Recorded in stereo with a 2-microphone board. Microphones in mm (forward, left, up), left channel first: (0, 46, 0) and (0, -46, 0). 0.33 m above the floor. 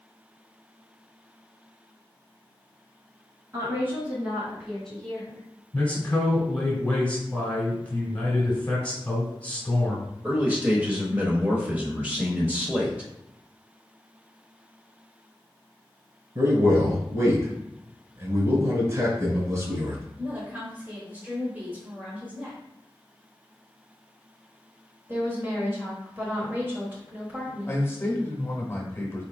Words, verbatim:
Aunt Rachel did not appear to hear her. Mexico laid waste by the united effects of storm. Early stages of metamorphism are seen in slate. Very well, wait, and we will not attack them unless we are. Another confiscated the string of beads from around his neck. There was merry talk, but Aunt Rachel took no part in it. I have stated in one of my papers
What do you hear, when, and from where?
3.5 s a woman speaking: 35° right (ahead or behind), 1.9 m; by 5.5 s 25° left (ahead or behind), 1.3 m
5.7 s a man speaking: 15° left (ahead or behind), 1.3 m
10.2 s a man speaking: 15° right (ahead or behind), 0.8 m
16.4 s a man speaking: 40° right (ahead or behind), 1.8 m
20.2 s a woman speaking: 20° right (ahead or behind), 1.2 m
25.1 s a woman speaking: 25° right (ahead or behind), 1.1 m
27.7 s a man speaking: 25° left (ahead or behind), 1.0 m